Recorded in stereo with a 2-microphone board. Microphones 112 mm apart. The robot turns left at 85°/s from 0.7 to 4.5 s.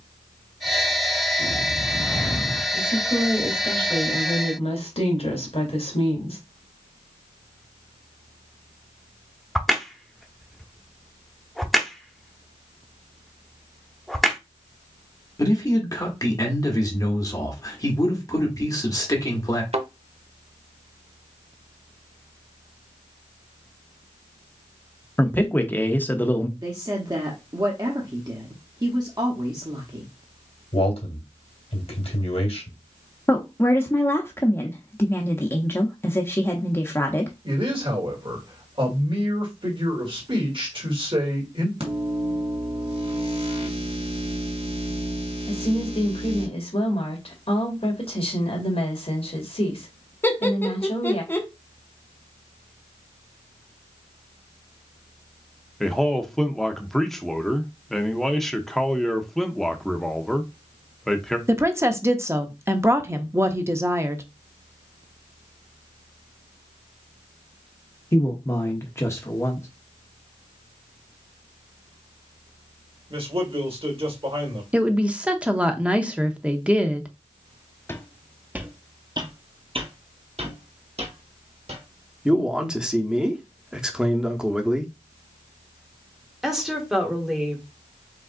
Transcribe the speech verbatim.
Equally especially are rendered less dangerous by this means. But if he had cut the end of his nose off, he would have put a piece of sticking plastic. From Pickwick, eh, said the little... They said that whatever he did, he was always lucky. Walton, in continuation. Oh, where does my laugh come in? Demanded the angel, as if she had been defrauded. It is, however, a mere figure of speech to say... in. As soon as the improvement is well marked, all repetition of the medicine should cease, and the natural reaction... A Hall Flintlock breech loader, an Elisha Collier flintlock revolver. By per the princess did so, and brought him what he desired. He won't mind just for once. Miss Woodville stood just behind them. It would be such a lot nicer if they did. You want to see me? Exclaimed Uncle Wiggily. Esther felt relieved.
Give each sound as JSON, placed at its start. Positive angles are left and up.
{"t": 1.4, "sound": "a whoosh", "side_deg": -10, "distance_m": 1.3}
{"t": 2.7, "sound": "a woman speaking", "azimuth_deg": -110, "distance_m": 2.0}
{"t": 9.6, "sound": "a crack", "side_deg": 0, "distance_m": 0.7}
{"t": 15.4, "sound": "a man speaking", "side_deg": 30, "distance_m": 1.6}
{"t": 19.7, "sound": "a thud", "side_deg": -65, "distance_m": 0.7}
{"t": 25.2, "sound": "a man speaking", "side_deg": 15, "distance_m": 0.6}
{"t": 26.6, "sound": "a woman speaking", "side_deg": -35, "distance_m": 0.9}
{"t": 30.7, "sound": "a man speaking", "side_deg": 60, "distance_m": 2.5}
{"t": 33.3, "sound": "a woman speaking", "side_deg": 20, "distance_m": 0.6}
{"t": 37.5, "sound": "a man speaking", "side_deg": -50, "distance_m": 2.0}
{"t": 41.8, "sound": "a microwave", "side_deg": -60, "distance_m": 2.0}
{"t": 45.5, "sound": "a woman speaking", "side_deg": 60, "distance_m": 1.8}
{"t": 50.2, "sound": "laughter", "side_deg": 20, "distance_m": 0.6}
{"t": 55.8, "sound": "a man speaking", "side_deg": 0, "distance_m": 0.6}
{"t": 61.5, "sound": "a woman speaking", "side_deg": -25, "distance_m": 0.6}
{"t": 68.1, "sound": "a man speaking", "side_deg": 25, "distance_m": 0.8}
{"t": 73.1, "sound": "a man speaking", "side_deg": -55, "distance_m": 1.8}
{"t": 74.7, "sound": "a woman speaking", "side_deg": -10, "distance_m": 0.7}
{"t": 77.9, "sound": "footsteps", "side_deg": 20, "distance_m": 0.6}
{"t": 82.2, "sound": "a man speaking", "side_deg": -5, "distance_m": 0.7}
{"t": 86.4, "sound": "a woman speaking", "side_deg": -5, "distance_m": 1.4}